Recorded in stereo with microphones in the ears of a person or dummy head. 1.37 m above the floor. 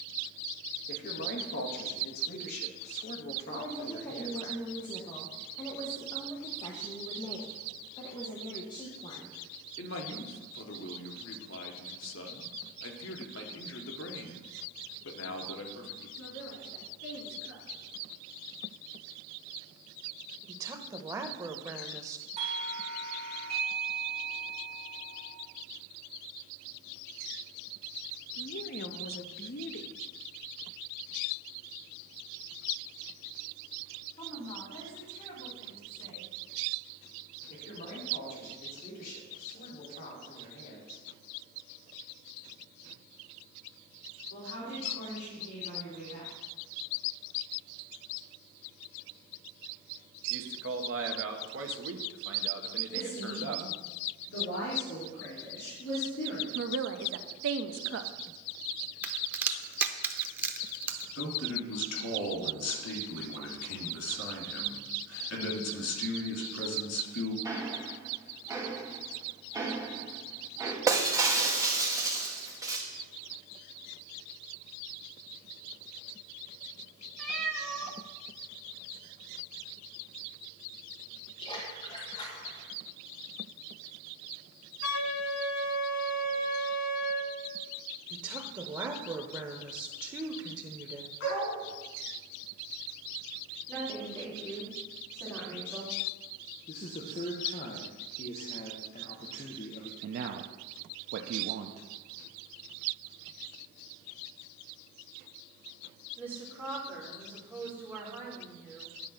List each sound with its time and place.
0.9 s a man speaking: 60° left (ahead or behind), 1.5 m
3.5 s a woman speaking: 25° left (ahead or behind), 1.0 m
9.8 s a man speaking: 70° left (ahead or behind), 1.1 m
16.2 s a woman speaking: 80° left, 3 m
20.5 s a woman speaking: 15° right (ahead or behind), 0.8 m
22.4 s a doorbell: 30° right (ahead or behind), 1.4 m
28.4 s a woman speaking: 55° left (ahead or behind), 0.6 m
34.2 s a woman speaking: 35° left (ahead or behind), 2.5 m
37.5 s a man speaking: 50° left (ahead or behind), 3 m
44.3 s a woman speaking: 60° left (ahead or behind), 3.5 m
50.3 s a man speaking: 65° right (ahead or behind), 1.0 m
52.9 s a woman speaking: 85° left, 4 m
56.5 s a woman speaking: 75° right (ahead or behind), 0.7 m
59.0 s a crack: 5° right (ahead or behind), 0.7 m
61.1 s a man speaking: 85° left, 3 m
67.4 s ticking: 15° right (ahead or behind), 1.1 m
70.9 s breaking glass: 20° right (ahead or behind), 1.1 m
77.2 s a cat meowing: 5° left (ahead or behind), 1.0 m
81.4 s a splash: 30° left (ahead or behind), 1.3 m
84.8 s a flute: 60° left (ahead or behind), 0.9 m
88.1 s a woman speaking: 25° right (ahead or behind), 0.8 m
91.2 s a dog barking: 75° left (ahead or behind), 4.5 m
93.7 s a woman speaking: 10° left (ahead or behind), 2.5 m
96.7 s a man speaking: 40° left (ahead or behind), 1.0 m
100.0 s a man speaking: 60° right (ahead or behind), 0.5 m
106.2 s a woman speaking: 5° right (ahead or behind), 2.5 m